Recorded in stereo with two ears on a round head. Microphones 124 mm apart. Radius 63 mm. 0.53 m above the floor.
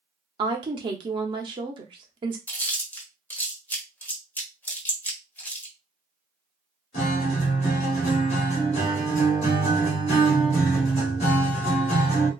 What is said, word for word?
I can take you on my shoulders. And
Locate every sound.
0.4 s a woman speaking: 35° right (ahead or behind), 0.8 m
2.5 s chewing: 15° left (ahead or behind), 0.9 m
6.9 s a guitar: 45° left (ahead or behind), 1.7 m